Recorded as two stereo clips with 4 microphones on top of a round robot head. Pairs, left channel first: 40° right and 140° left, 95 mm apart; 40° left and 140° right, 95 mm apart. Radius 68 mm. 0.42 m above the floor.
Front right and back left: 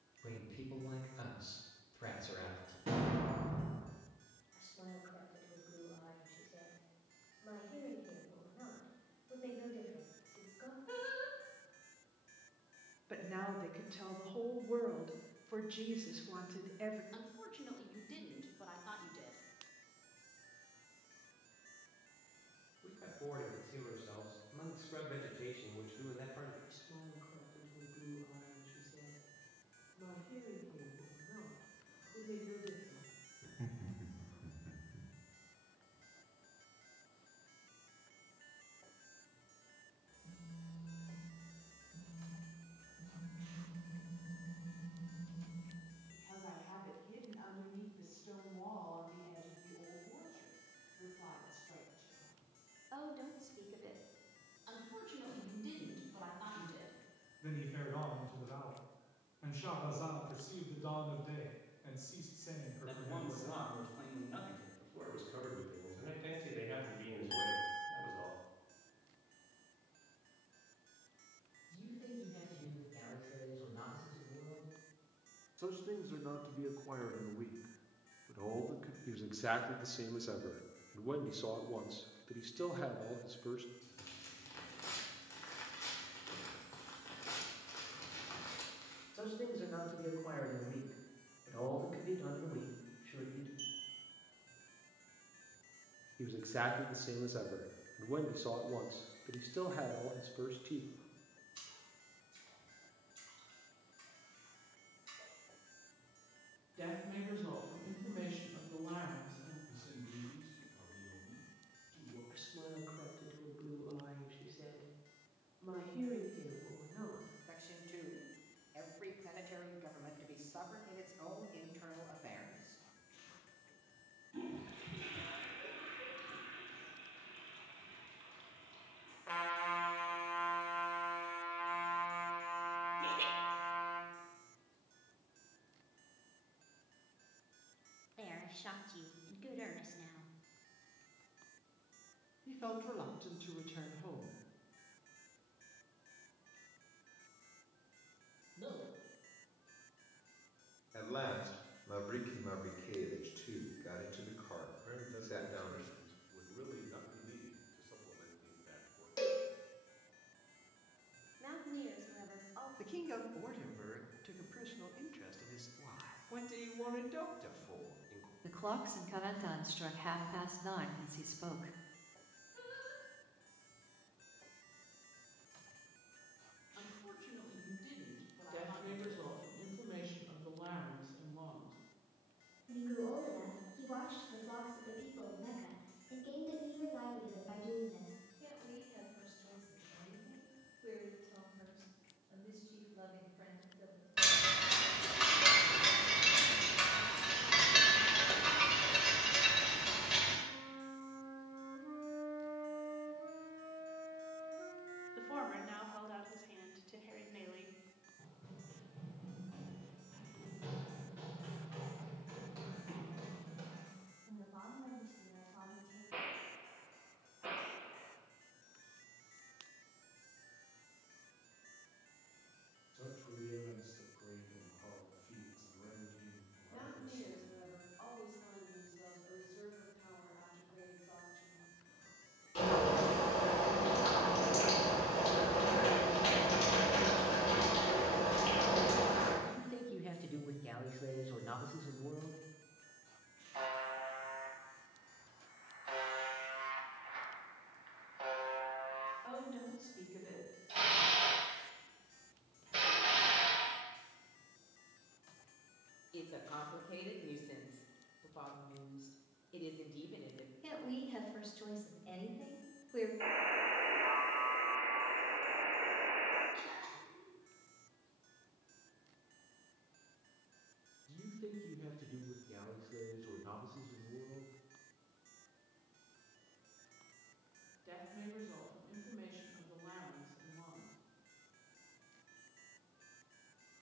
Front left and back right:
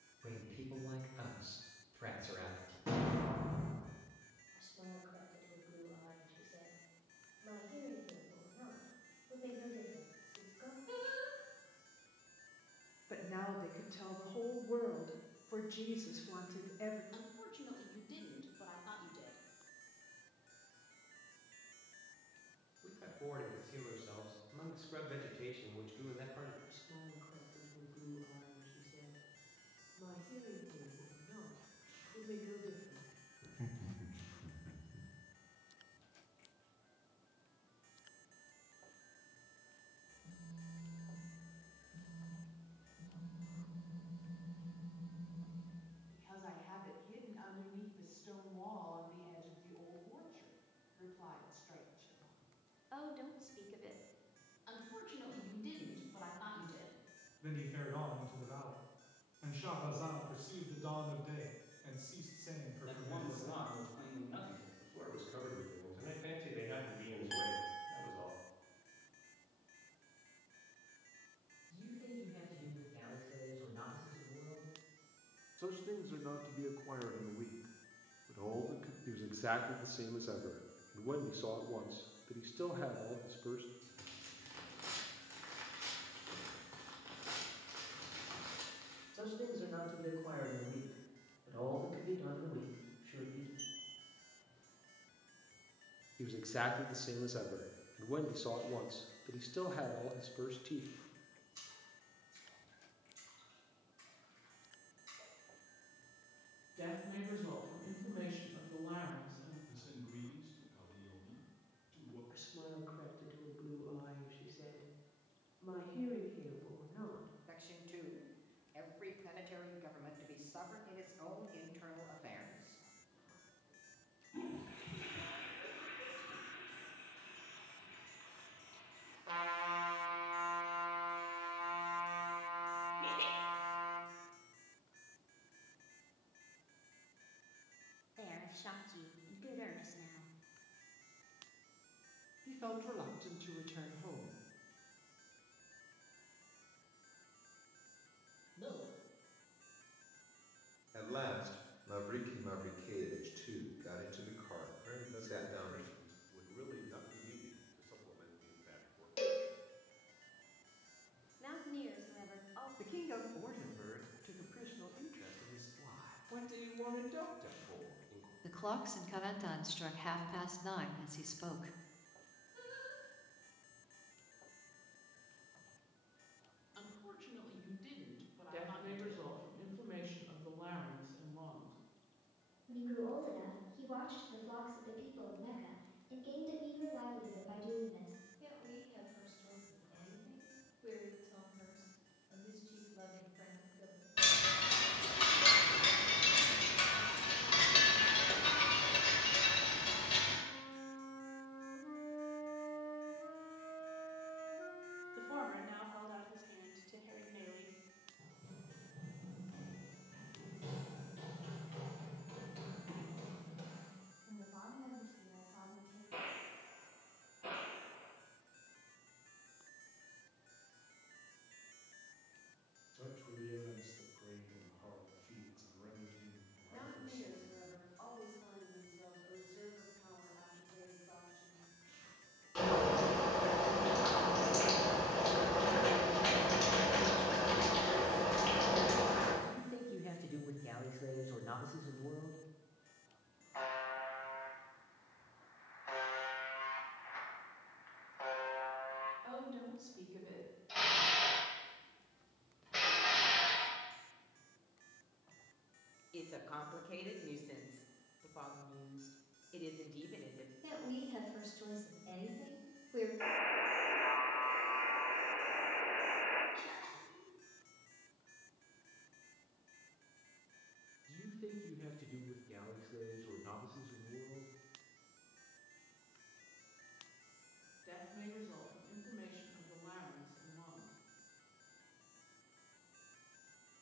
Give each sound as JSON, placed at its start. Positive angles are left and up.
{"t": 0.2, "sound": "a man speaking", "azimuth_deg": -75, "distance_m": 2.0}
{"t": 2.9, "sound": "an explosion", "azimuth_deg": 160, "distance_m": 3.0}
{"t": 4.5, "sound": "a woman speaking", "azimuth_deg": -105, "distance_m": 2.5}
{"t": 10.9, "sound": "singing", "azimuth_deg": -110, "distance_m": 1.1}
{"t": 13.1, "sound": "a woman speaking", "azimuth_deg": 70, "distance_m": 1.1}
{"t": 17.1, "sound": "a woman speaking", "azimuth_deg": 40, "distance_m": 1.1}
{"t": 22.8, "sound": "a man speaking", "azimuth_deg": -60, "distance_m": 1.2}
{"t": 26.6, "sound": "a woman speaking", "azimuth_deg": -15, "distance_m": 1.9}
{"t": 33.4, "sound": "laughter", "azimuth_deg": 180, "distance_m": 0.8}
{"t": 40.1, "sound": "a phone buzzing", "azimuth_deg": -140, "distance_m": 2.5}
{"t": 46.1, "sound": "a woman speaking", "azimuth_deg": -35, "distance_m": 3.5}
{"t": 52.9, "sound": "a woman speaking", "azimuth_deg": 145, "distance_m": 1.0}
{"t": 54.7, "sound": "a woman speaking", "azimuth_deg": 110, "distance_m": 2.5}
{"t": 57.4, "sound": "a man speaking", "azimuth_deg": -80, "distance_m": 1.7}
{"t": 62.9, "sound": "a man speaking", "azimuth_deg": 30, "distance_m": 1.2}
{"t": 64.8, "sound": "a man speaking", "azimuth_deg": 155, "distance_m": 2.5}
{"t": 67.3, "sound": "a clink", "azimuth_deg": -55, "distance_m": 1.4}
{"t": 71.7, "sound": "a man speaking", "azimuth_deg": -90, "distance_m": 3.5}
{"t": 75.6, "sound": "a man speaking", "azimuth_deg": 180, "distance_m": 0.8}
{"t": 79.1, "sound": "a man speaking", "azimuth_deg": -135, "distance_m": 0.7}
{"t": 83.8, "sound": "tearing paper", "azimuth_deg": -85, "distance_m": 1.2}
{"t": 89.1, "sound": "a man speaking", "azimuth_deg": -110, "distance_m": 2.0}
{"t": 93.6, "sound": "a clink", "azimuth_deg": 175, "distance_m": 3.5}
{"t": 96.2, "sound": "a man speaking", "azimuth_deg": 110, "distance_m": 0.8}
{"t": 101.5, "sound": "a splash", "azimuth_deg": 170, "distance_m": 2.0}
{"t": 106.8, "sound": "a woman speaking", "azimuth_deg": -165, "distance_m": 3.5}
{"t": 109.7, "sound": "a man speaking", "azimuth_deg": 120, "distance_m": 2.5}
{"t": 112.3, "sound": "a woman speaking", "azimuth_deg": 75, "distance_m": 1.6}
{"t": 117.5, "sound": "a man speaking", "azimuth_deg": 170, "distance_m": 1.1}
{"t": 124.3, "sound": "a toilet flushing", "azimuth_deg": 110, "distance_m": 3.5}
{"t": 129.3, "sound": "a trumpet", "azimuth_deg": -110, "distance_m": 1.1}
{"t": 133.0, "sound": "laughter", "azimuth_deg": 90, "distance_m": 1.0}
{"t": 138.2, "sound": "a woman speaking", "azimuth_deg": 35, "distance_m": 0.9}
{"t": 142.5, "sound": "a woman speaking", "azimuth_deg": -90, "distance_m": 1.0}
{"t": 148.6, "sound": "a man speaking", "azimuth_deg": 135, "distance_m": 1.6}
{"t": 150.9, "sound": "a man speaking", "azimuth_deg": -95, "distance_m": 1.3}
{"t": 154.7, "sound": "a man speaking", "azimuth_deg": 155, "distance_m": 1.2}
{"t": 159.2, "sound": "a cowbell", "azimuth_deg": 10, "distance_m": 1.0}
{"t": 161.4, "sound": "a woman speaking", "azimuth_deg": 105, "distance_m": 1.1}
{"t": 162.8, "sound": "a man speaking", "azimuth_deg": 55, "distance_m": 0.9}
{"t": 165.8, "sound": "a man speaking", "azimuth_deg": -130, "distance_m": 1.0}
{"t": 168.4, "sound": "a woman speaking", "azimuth_deg": 110, "distance_m": 0.7}
{"t": 172.5, "sound": "singing", "azimuth_deg": -95, "distance_m": 1.6}
{"t": 176.8, "sound": "a woman speaking", "azimuth_deg": -50, "distance_m": 1.6}
{"t": 178.5, "sound": "a woman speaking", "azimuth_deg": 160, "distance_m": 1.2}
{"t": 182.7, "sound": "a woman speaking", "azimuth_deg": -105, "distance_m": 3.5}
{"t": 188.4, "sound": "a woman speaking", "azimuth_deg": 160, "distance_m": 2.5}
{"t": 194.2, "sound": "a chime", "azimuth_deg": 60, "distance_m": 1.3}
{"t": 200.5, "sound": "a flute", "azimuth_deg": 105, "distance_m": 0.9}
{"t": 205.2, "sound": "a woman speaking", "azimuth_deg": -140, "distance_m": 1.1}
{"t": 208.2, "sound": "running footsteps", "azimuth_deg": -110, "distance_m": 2.0}
{"t": 214.3, "sound": "a woman speaking", "azimuth_deg": 150, "distance_m": 3.0}
{"t": 216.1, "sound": "a gunshot", "azimuth_deg": -150, "distance_m": 3.5}
{"t": 222.9, "sound": "a man speaking", "azimuth_deg": -50, "distance_m": 1.8}
{"t": 226.7, "sound": "a woman speaking", "azimuth_deg": -20, "distance_m": 2.5}
{"t": 232.6, "sound": "boiling", "azimuth_deg": -45, "distance_m": 3.5}
{"t": 239.4, "sound": "a man speaking", "azimuth_deg": 20, "distance_m": 0.9}
{"t": 243.5, "sound": "a buzzer", "azimuth_deg": 105, "distance_m": 1.0}
{"t": 249.2, "sound": "a woman speaking", "azimuth_deg": -115, "distance_m": 2.0}
{"t": 250.7, "sound": "dishes clattering", "azimuth_deg": 130, "distance_m": 1.3}
{"t": 256.1, "sound": "a woman speaking", "azimuth_deg": -40, "distance_m": 1.3}
{"t": 260.6, "sound": "a woman speaking", "azimuth_deg": -115, "distance_m": 1.5}
{"t": 263.2, "sound": "a buzzer", "azimuth_deg": 125, "distance_m": 3.0}
{"t": 266.5, "sound": "a cough", "azimuth_deg": 115, "distance_m": 1.9}
{"t": 271.1, "sound": "a man speaking", "azimuth_deg": 145, "distance_m": 0.9}
{"t": 277.9, "sound": "a woman speaking", "azimuth_deg": 95, "distance_m": 1.8}